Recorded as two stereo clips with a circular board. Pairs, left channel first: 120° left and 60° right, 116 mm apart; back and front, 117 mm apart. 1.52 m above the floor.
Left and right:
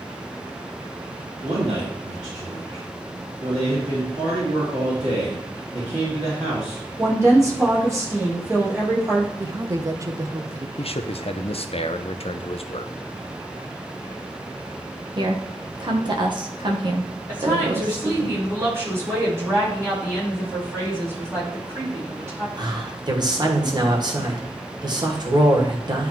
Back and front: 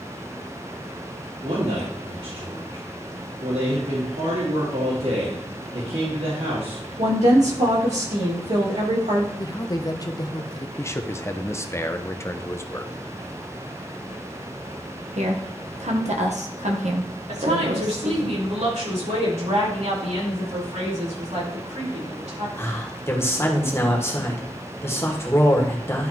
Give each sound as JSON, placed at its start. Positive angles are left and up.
{"t": 1.4, "sound": "a man speaking", "azimuth_deg": -5, "distance_m": 3.0}
{"t": 7.0, "sound": "a woman speaking", "azimuth_deg": 5, "distance_m": 4.0}
{"t": 9.4, "sound": "a woman speaking", "azimuth_deg": -125, "distance_m": 0.7}
{"t": 10.8, "sound": "a man speaking", "azimuth_deg": 115, "distance_m": 0.7}
{"t": 15.2, "sound": "a woman speaking", "azimuth_deg": -10, "distance_m": 1.6}
{"t": 17.3, "sound": "a woman speaking", "azimuth_deg": 10, "distance_m": 4.5}
{"t": 22.6, "sound": "a man speaking", "azimuth_deg": -115, "distance_m": 1.8}